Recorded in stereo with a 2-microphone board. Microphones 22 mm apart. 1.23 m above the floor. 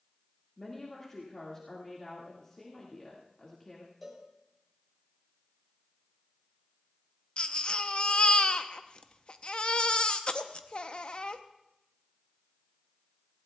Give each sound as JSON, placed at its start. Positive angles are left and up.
{"t": 0.6, "sound": "a woman speaking", "side_deg": 20, "distance_m": 2.0}
{"t": 4.0, "sound": "a cowbell", "side_deg": -5, "distance_m": 3.5}
{"t": 7.4, "sound": "a baby crying", "side_deg": 40, "distance_m": 0.7}